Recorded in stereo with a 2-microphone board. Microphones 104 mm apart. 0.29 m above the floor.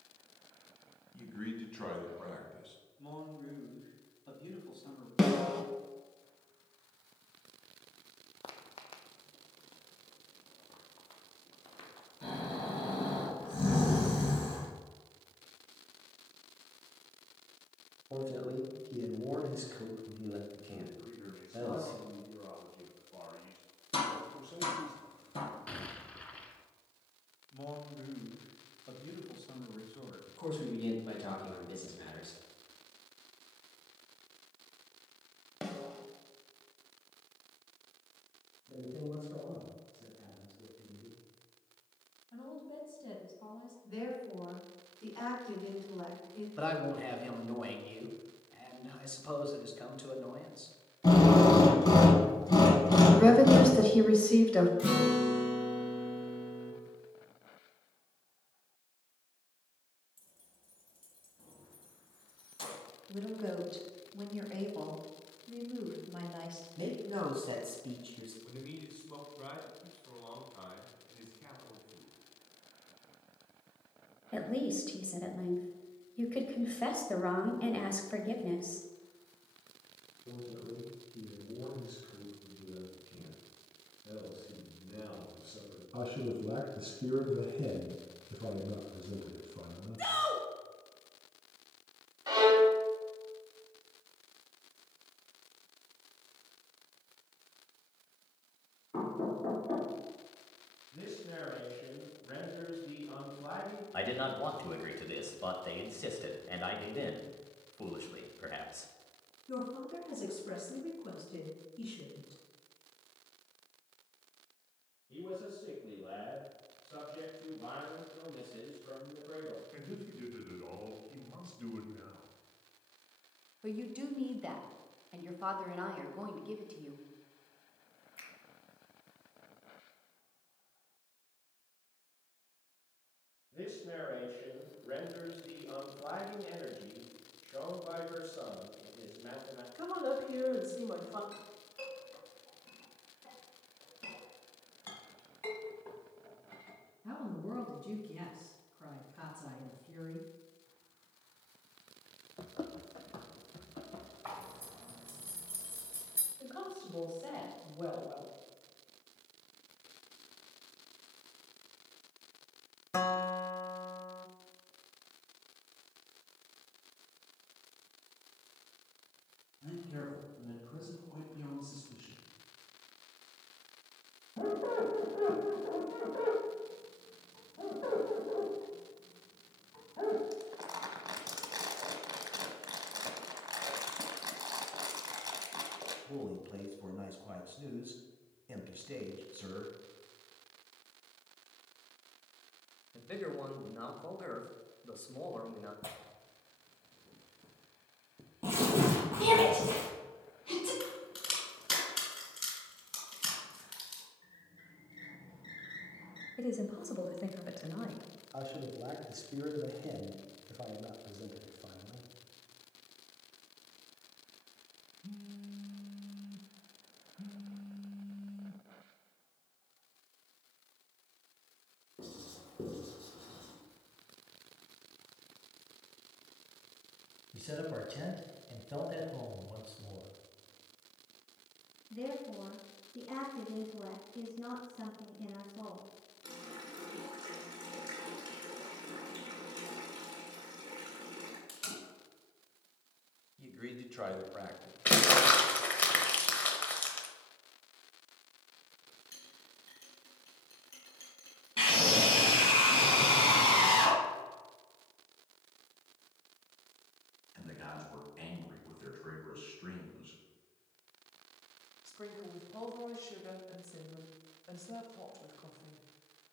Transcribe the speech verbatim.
He agreed to try the practice. Montrouge, a beautiful summer. Fortunately, he had worn his coat when he left the camp. Else, Montrouge, a beautiful summer resort. Of course, we began by talking on business matters. Everything must go on, said Adams with dignity. An old bedstead is all I said. Therefore, the active intellect is... But I won't have him annoying you, and I suppose it has come to annoyance. Revenues that he received of... Little goat, when you're able, remove my nice... Make no set speech. When the meat is smoked dry, it keeps for a long time, it is capital food. At least, he said at length, you could confess the wrong and ask forgiveness. Fortunately, he had worn his coat when he left the camp. Else he would now have suffered. I should have lacked the spirit of the hen if I had not presented it finally. No! This narration renders the unflagging... I did not want to agree to this, but they insisted, and I gave in. Foolishly, perhaps. Your father has expressly requested he shouldn't. He was a sickly lad, subject to violent illnesses from the cradle. And if he did it at all, he must do it now. But you do need that, and your father and I are going to give it to you. This narration renders the unflagging energy shown by her son in his mathematics. Come on up here and see my fun. How in the world did you guess? Cried Kotzai in a fury. The constable said, well, well. Polling place for a nice quiet snooze. Empty stage, sir. The bigger one will not fall earth, the smaller will not. Damn it! It is impossible to think of it tonight. I should have lacked the spirit of a hen if I had not presented it finally. We set up our tent and felt at home once more. Therefore, the active intellect is not something in our soul. He agreed to try the practice. And the gods were angry with their traitorous streams. Sprinkle with pulverized sugar and cinnamon, and serve hot with coffee.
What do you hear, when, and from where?
1.1 s a man speaking: 20° left (ahead or behind), 1.4 m; by 2.8 s centre (ahead or behind), 2.5 m
3.0 s a man speaking: 45° left (ahead or behind), 1.6 m
5.2 s a snare drum: centre (ahead or behind), 1.4 m
8.4 s footsteps: 70° left (ahead or behind), 0.6 m; by 13.0 s 50° left (ahead or behind), 3 m
12.2 s snoring: 65° left (ahead or behind), 3 m
18.1 s a man speaking: 25° right (ahead or behind), 1.4 m
21.0 s a man speaking: 30° left (ahead or behind), 2 m
23.9 s tapping: 60° left (ahead or behind), 2 m
25.7 s an explosion: 10° left (ahead or behind), 0.7 m
27.5 s a man speaking: 40° left (ahead or behind), 1.1 m
30.4 s a man speaking: 55° left (ahead or behind), 2.0 m
35.6 s a snare drum: centre (ahead or behind), 0.9 m
38.7 s a man speaking: 20° right (ahead or behind), 2.5 m
42.3 s a woman speaking: 55° left (ahead or behind), 1.8 m
43.9 s a woman speaking: 45° left (ahead or behind), 2.5 m
46.6 s a man speaking: 10° left (ahead or behind), 1.2 m
51.0 s a drill: 40° left (ahead or behind), 1.2 m
53.1 s a woman speaking: 10° left (ahead or behind), 1.2 m
54.8 s a guitar: 10° right (ahead or behind), 3 m
60.2 s keys jangling: 55° left (ahead or behind), 1.3 m
63.1 s a woman speaking: 10° right (ahead or behind), 1.8 m
66.8 s a man speaking: 50° right (ahead or behind), 1.5 m
68.4 s a man speaking: 15° left (ahead or behind), 2 m
74.3 s a woman speaking: 15° left (ahead or behind), 1.2 m
80.2 s a man speaking: 50° left (ahead or behind), 3 m
85.9 s a man speaking: 55° right (ahead or behind), 2.5 m
90.0 s a shout: 20° left (ahead or behind), 1.1 m
92.3 s a violin: 40° right (ahead or behind), 0.9 m
98.9 s knocking: 60° left (ahead or behind), 3.5 m
100.9 s a man speaking: 30° left (ahead or behind), 3 m
103.9 s a man speaking: 25° left (ahead or behind), 1.2 m
109.5 s a woman speaking: 65° left (ahead or behind), 3.5 m
115.1 s a man speaking: 45° left (ahead or behind), 3.5 m
119.7 s a man speaking: 10° right (ahead or behind), 1.4 m
123.6 s a woman speaking: 10° right (ahead or behind), 1.1 m
128.2 s a finger snap: 65° left (ahead or behind), 1.5 m
133.5 s a man speaking: 25° left (ahead or behind), 1.6 m
139.8 s a woman speaking: 35° right (ahead or behind), 1.1 m
141.3 s a clink: 10° left (ahead or behind), 3 m
144.9 s a clink: 20° left (ahead or behind), 1.4 m
147.0 s a woman speaking: 10° left (ahead or behind), 3 m
152.4 s running footsteps: 35° left (ahead or behind), 0.7 m; by 154.2 s 65° left (ahead or behind), 2.5 m
154.2 s a zipper: 20° right (ahead or behind), 1.6 m
156.4 s a woman speaking: 15° left (ahead or behind), 1.8 m
162.9 s a guitar: 25° left (ahead or behind), 0.5 m
169.6 s a woman speaking: 45° left (ahead or behind), 1.7 m
174.4 s a squeak: 55° left (ahead or behind), 1.6 m
180.3 s crumpling: 40° right (ahead or behind), 0.9 m
186.1 s a man speaking: 20° right (ahead or behind), 1.4 m
192.9 s a man speaking: 15° left (ahead or behind), 0.9 m
195.8 s tearing paper: 25° right (ahead or behind), 1.3 m
199.2 s a shout: 60° left (ahead or behind), 3.5 m
200.8 s a crack: centre (ahead or behind), 3.5 m
204.2 s a squeak: 50° left (ahead or behind), 2.5 m
206.4 s a woman speaking: 30° left (ahead or behind), 1.0 m
208.3 s a man speaking: 35° right (ahead or behind), 1.1 m
215.0 s a phone buzzing: 10° left (ahead or behind), 0.8 m
222.0 s writing: 65° left (ahead or behind), 3 m
227.3 s a man speaking: 10° right (ahead or behind), 1.2 m
231.9 s a woman speaking: 5° left (ahead or behind), 2.5 m
236.2 s a running tap: 45° right (ahead or behind), 2 m
241.5 s tape being pulled: centre (ahead or behind), 3 m
243.4 s a man speaking: 5° right (ahead or behind), 1.2 m
244.8 s crumpling: 15° left (ahead or behind), 0.9 m
249.1 s a clink: 30° left (ahead or behind), 3 m
251.6 s a scream: 60° left (ahead or behind), 2.5 m
257.3 s a man speaking: 10° left (ahead or behind), 2.5 m
261.9 s a woman speaking: 30° left (ahead or behind), 1.2 m